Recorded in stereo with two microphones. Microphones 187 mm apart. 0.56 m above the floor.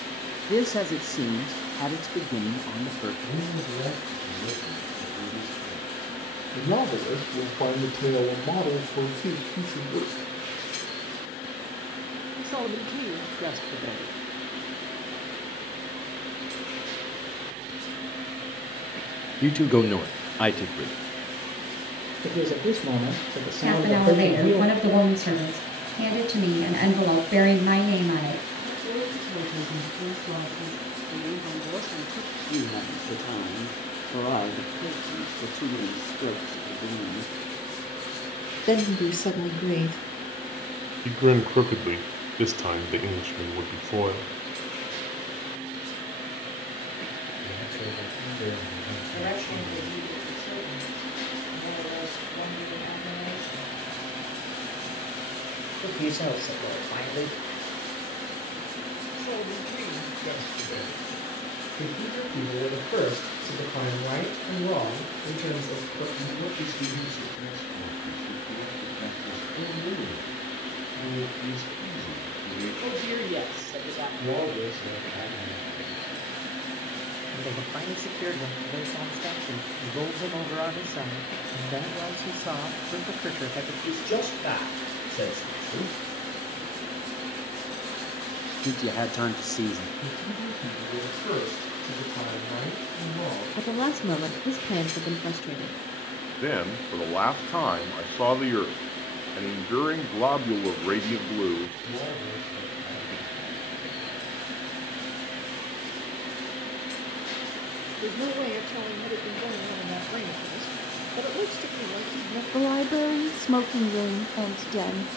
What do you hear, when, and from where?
0.5 s a man speaking: 20° left (ahead or behind), 0.7 m
3.2 s a man speaking: 40° left (ahead or behind), 5.5 m
6.5 s a man speaking: 55° left (ahead or behind), 1.4 m
12.4 s a man speaking: 25° right (ahead or behind), 0.9 m
19.4 s a man speaking: 5° left (ahead or behind), 0.8 m
22.2 s a man speaking: 50° right (ahead or behind), 1.4 m
23.6 s a woman speaking: 75° right (ahead or behind), 4 m
28.6 s a woman speaking: 50° right (ahead or behind), 5 m
31.1 s a woman speaking: 20° right (ahead or behind), 1.3 m
32.5 s a woman speaking: 45° left (ahead or behind), 1.1 m
38.7 s a woman speaking: 50° left (ahead or behind), 1.7 m
41.0 s a man speaking: 40° right (ahead or behind), 1.1 m
47.4 s a man speaking: 65° left (ahead or behind), 3 m
49.1 s a woman speaking: 75° left (ahead or behind), 3.5 m
55.8 s a man speaking: 50° left (ahead or behind), 2.5 m
59.2 s a man speaking: 60° left (ahead or behind), 3 m
61.8 s a man speaking: 55° left (ahead or behind), 2 m
66.2 s a man speaking: 75° left (ahead or behind), 3.5 m
72.8 s a woman speaking: 40° right (ahead or behind), 1.8 m
74.2 s a man speaking: 75° right (ahead or behind), 2.5 m
77.3 s a man speaking: 10° right (ahead or behind), 1.1 m
83.8 s a man speaking: 65° left (ahead or behind), 3 m
88.6 s a man speaking: 20° left (ahead or behind), 0.7 m
90.0 s a man speaking: 40° left (ahead or behind), 5.5 m
93.5 s a woman speaking: 35° left (ahead or behind), 0.8 m
96.4 s a man speaking: 10° left (ahead or behind), 0.8 m
101.8 s a man speaking: 10° left (ahead or behind), 4 m
108.0 s a woman speaking: 50° right (ahead or behind), 1.2 m
112.5 s a woman speaking: 25° left (ahead or behind), 0.7 m